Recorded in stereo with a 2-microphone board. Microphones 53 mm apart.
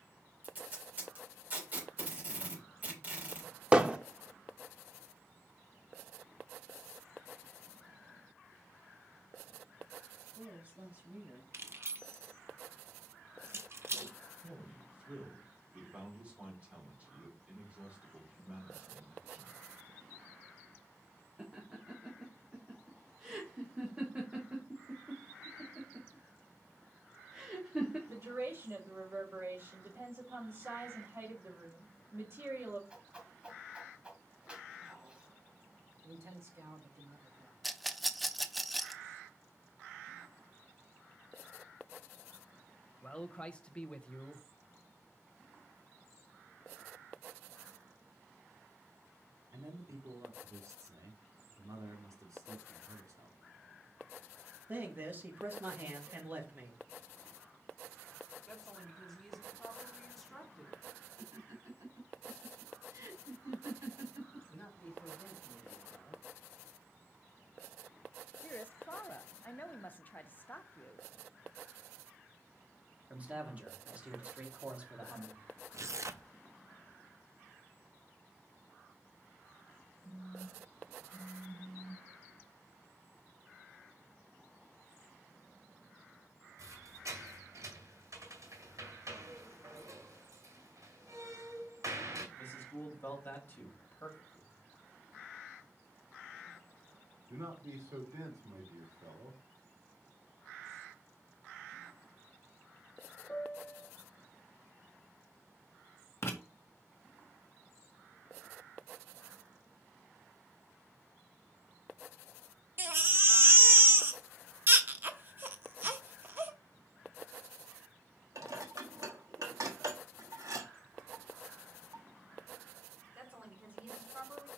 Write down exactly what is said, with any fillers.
That's weird. Oh, thrilled. We found his vitality of inexhaustible humanity. The duration of the reverberation depends upon the size and height of the room, material of... Intense scowl, but do not reply. Well, Christ be with you. And then the people of the beast say, the mother must have slipped and hurt herself. Saying this, he pressed my hand and left me. That's only because he isn't properly instructed. Not before this meeting, Clara. Dearest Clara, I know we mustn't try to stop you. From Stavanger, I steered a straight course for the Humber. Missus Gould felt that too, perfectly. Do not be so dense, my dear fellow. That's only because he isn't properly...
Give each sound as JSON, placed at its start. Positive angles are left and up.
{"t": 0.4, "sound": "tape being pulled", "side_deg": -30, "distance_m": 3.5}
{"t": 3.7, "sound": "hammering", "side_deg": -20, "distance_m": 0.8}
{"t": 10.2, "sound": "a woman speaking", "side_deg": -30, "distance_m": 4.5}
{"t": 11.5, "sound": "keys jangling", "side_deg": -50, "distance_m": 0.6}
{"t": 14.4, "sound": "a man speaking", "side_deg": -25, "distance_m": 2.5}
{"t": 21.4, "sound": "laughter", "side_deg": -20, "distance_m": 1.6}
{"t": 28.1, "sound": "a woman speaking", "side_deg": -50, "distance_m": 3.5}
{"t": 32.9, "sound": "a whoosh", "side_deg": -20, "distance_m": 1.8}
{"t": 36.0, "sound": "a man speaking", "side_deg": -50, "distance_m": 2.5}
{"t": 37.6, "sound": "a rattle", "side_deg": 0, "distance_m": 0.6}
{"t": 43.0, "sound": "a man speaking", "side_deg": 20, "distance_m": 0.8}
{"t": 49.5, "sound": "a man speaking", "side_deg": -80, "distance_m": 2.5}
{"t": 54.7, "sound": "a man speaking", "side_deg": -35, "distance_m": 1.8}
{"t": 58.5, "sound": "a woman speaking", "side_deg": 5, "distance_m": 2.0}
{"t": 61.2, "sound": "laughter", "side_deg": -85, "distance_m": 4.0}
{"t": 64.5, "sound": "a man speaking", "side_deg": 25, "distance_m": 3.0}
{"t": 68.4, "sound": "a woman speaking", "side_deg": 35, "distance_m": 0.7}
{"t": 73.1, "sound": "a man speaking", "side_deg": -25, "distance_m": 2.5}
{"t": 75.7, "sound": "tearing paper", "side_deg": -65, "distance_m": 0.5}
{"t": 80.0, "sound": "a phone buzzing", "side_deg": 10, "distance_m": 1.7}
{"t": 86.6, "sound": "a squeak", "side_deg": -70, "distance_m": 2.0}
{"t": 92.4, "sound": "a man speaking", "side_deg": 35, "distance_m": 2.0}
{"t": 97.3, "sound": "a man speaking", "side_deg": -75, "distance_m": 3.0}
{"t": 103.3, "sound": "a piano", "side_deg": 30, "distance_m": 0.6}
{"t": 106.2, "sound": "writing", "side_deg": 50, "distance_m": 1.6}
{"t": 112.8, "sound": "a baby crying", "side_deg": -40, "distance_m": 0.7}
{"t": 118.3, "sound": "dishes clattering", "side_deg": -80, "distance_m": 1.2}
{"t": 123.2, "sound": "a woman speaking", "side_deg": -25, "distance_m": 4.0}